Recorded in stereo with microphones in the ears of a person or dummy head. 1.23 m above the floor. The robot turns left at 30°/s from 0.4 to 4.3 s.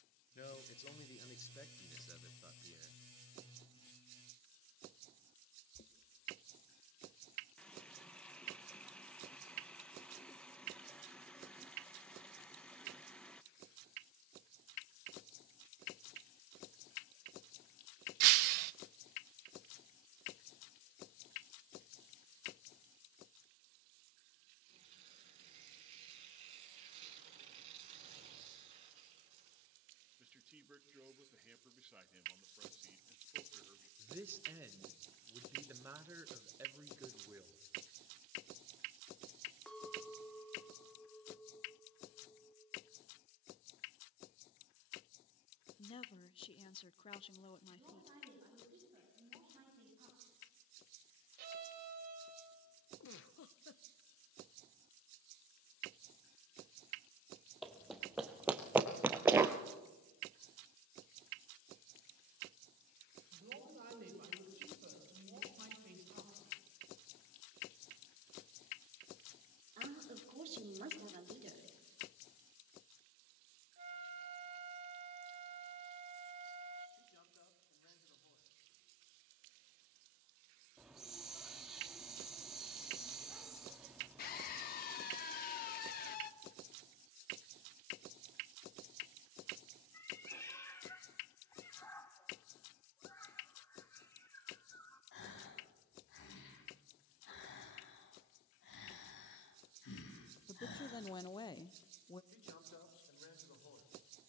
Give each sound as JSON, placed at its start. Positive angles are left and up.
{"t": 0.3, "sound": "a man speaking", "azimuth_deg": 50, "distance_m": 1.1}
{"t": 5.8, "sound": "knocking", "side_deg": 35, "distance_m": 0.7}
{"t": 7.6, "sound": "a running tap", "side_deg": 5, "distance_m": 0.5}
{"t": 18.2, "sound": "breaking glass", "side_deg": -45, "distance_m": 0.6}
{"t": 24.7, "sound": "tearing paper", "side_deg": -35, "distance_m": 7.5}
{"t": 30.2, "sound": "a man speaking", "side_deg": -5, "distance_m": 1.5}
{"t": 34.0, "sound": "a man speaking", "side_deg": -10, "distance_m": 1.5}
{"t": 39.7, "sound": "a clink", "side_deg": 0, "distance_m": 0.6}
{"t": 45.8, "sound": "a woman speaking", "side_deg": 30, "distance_m": 0.6}
{"t": 47.7, "sound": "a woman speaking", "side_deg": -20, "distance_m": 9.0}
{"t": 51.4, "sound": "a violin", "side_deg": -55, "distance_m": 6.0}
{"t": 53.0, "sound": "a giggle", "side_deg": 70, "distance_m": 0.8}
{"t": 57.6, "sound": "running footsteps", "side_deg": 0, "distance_m": 2.5}
{"t": 63.3, "sound": "a woman speaking", "side_deg": -50, "distance_m": 7.0}
{"t": 69.8, "sound": "a woman speaking", "side_deg": -40, "distance_m": 4.0}
{"t": 73.8, "sound": "a flute", "side_deg": -35, "distance_m": 1.0}
{"t": 77.0, "sound": "a man speaking", "side_deg": 85, "distance_m": 3.0}
{"t": 80.8, "sound": "a hiss", "side_deg": -5, "distance_m": 1.1}
{"t": 84.2, "sound": "a scream", "side_deg": 55, "distance_m": 2.5}
{"t": 89.9, "sound": "a cat meowing", "side_deg": 10, "distance_m": 2.0}
{"t": 95.1, "sound": "a gasp", "side_deg": 75, "distance_m": 4.0}
{"t": 100.5, "sound": "a woman speaking", "side_deg": 20, "distance_m": 0.6}
{"t": 102.3, "sound": "a man speaking", "side_deg": 75, "distance_m": 4.5}